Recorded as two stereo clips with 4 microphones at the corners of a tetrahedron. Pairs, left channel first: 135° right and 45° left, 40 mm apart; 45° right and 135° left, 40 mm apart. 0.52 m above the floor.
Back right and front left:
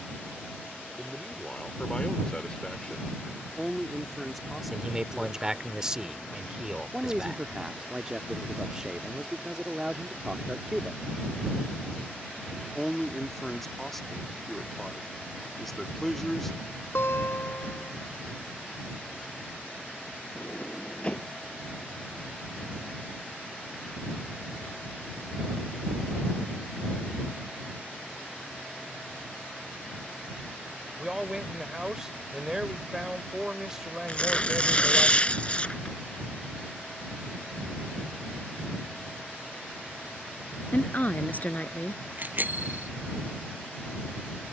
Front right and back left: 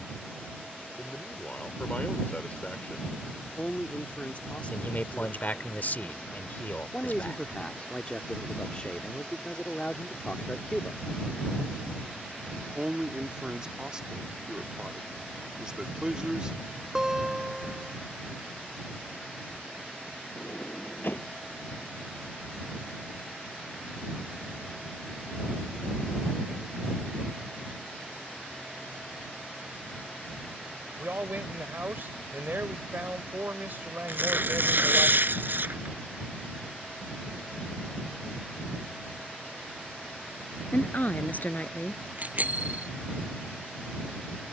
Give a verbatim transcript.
In the meanwhile, for my own satisfaction, only inference possible. Then he may plunge back in the sea and heal One his reason back. for fact why Jeff didn't give up shaving was because it allowed him to talk about Cuba. Only inference possible, you replied, is that pleasures We all went in the house, and there we found poor Mister Langmore dead in the light. And I, Mister Knightley,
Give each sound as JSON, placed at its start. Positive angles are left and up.
{"t": 1.0, "sound": "a man speaking", "azimuth_deg": -80}
{"t": 3.4, "sound": "a man speaking", "azimuth_deg": -45}
{"t": 4.7, "sound": "a man speaking", "azimuth_deg": -25}
{"t": 6.9, "sound": "a man speaking", "azimuth_deg": -15}
{"t": 12.5, "sound": "a man speaking", "azimuth_deg": 150}
{"t": 16.9, "sound": "a guitar", "azimuth_deg": -150}
{"t": 20.4, "sound": "a sliding door", "azimuth_deg": -75}
{"t": 31.0, "sound": "a man speaking", "azimuth_deg": 120}
{"t": 34.1, "sound": "tearing paper", "azimuth_deg": 165}
{"t": 40.7, "sound": "a woman speaking", "azimuth_deg": -90}
{"t": 42.2, "sound": "a bicycle bell", "azimuth_deg": 85}